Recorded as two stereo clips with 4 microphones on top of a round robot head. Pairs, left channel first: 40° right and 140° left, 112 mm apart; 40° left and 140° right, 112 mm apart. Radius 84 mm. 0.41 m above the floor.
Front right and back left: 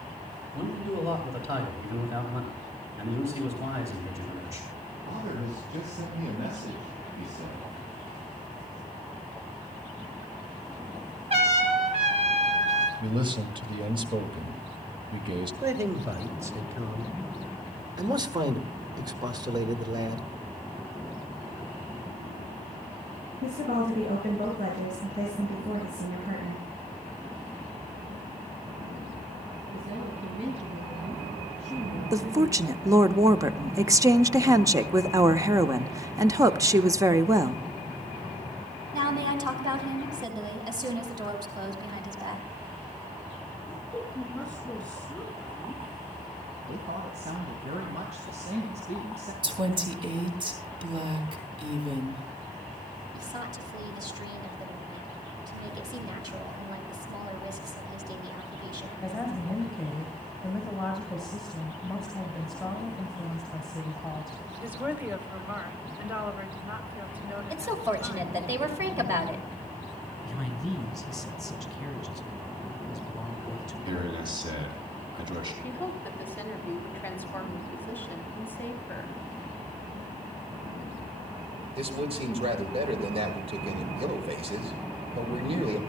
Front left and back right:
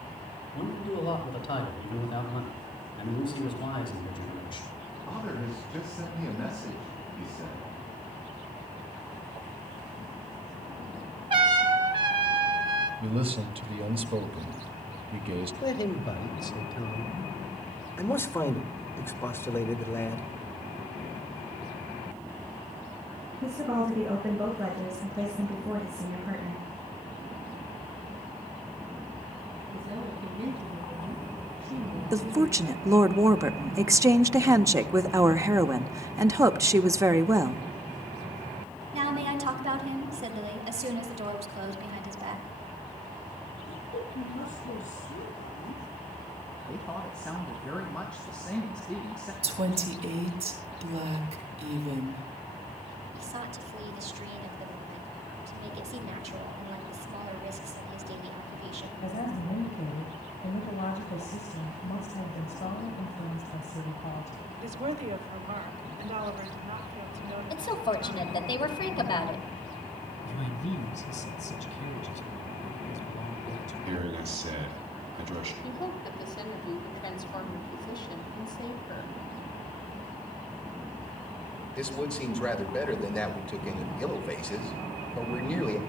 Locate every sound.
0.5 s a man speaking: 80° left, 3 m
5.0 s a man speaking: 125° left, 6 m
11.3 s a trumpet: 175° left, 3 m
13.0 s a man speaking: 175° right, 2 m
15.6 s a man speaking: 80° left, 1.8 m
18.0 s a man speaking: 105° left, 1.7 m
23.4 s a woman speaking: 150° left, 6 m
29.7 s a woman speaking: 175° left, 7 m
32.1 s a woman speaking: straight behind, 0.9 m
38.9 s a woman speaking: 165° right, 3.5 m
43.7 s a woman speaking: 45° left, 8 m
46.7 s a woman speaking: 120° left, 2.5 m
49.4 s a woman speaking: 175° right, 3.5 m
53.1 s a woman speaking: 165° right, 3 m
59.0 s a woman speaking: 50° left, 2.5 m
64.6 s a woman speaking: 145° right, 2 m
67.5 s a woman speaking: 80° left, 2.5 m
70.2 s a man speaking: 50° left, 3.5 m
73.8 s a man speaking: 170° right, 4.5 m
75.6 s a woman speaking: 25° left, 1.5 m
81.8 s a man speaking: 120° left, 2.5 m